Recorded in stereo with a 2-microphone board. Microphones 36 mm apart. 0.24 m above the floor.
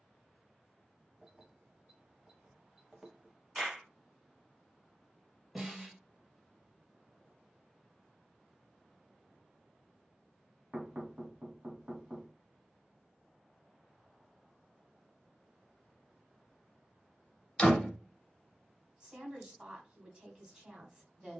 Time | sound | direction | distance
1.2 | keys jangling | 10° right (ahead or behind) | 0.8 m
3.5 | a clap | 15° right (ahead or behind) | 1.8 m
5.5 | a snare drum | 10° right (ahead or behind) | 1.1 m
10.7 | knocking | 20° right (ahead or behind) | 1.5 m
17.6 | a door slam | 20° left (ahead or behind) | 1.2 m
19.0 | a woman speaking | 20° right (ahead or behind) | 1.5 m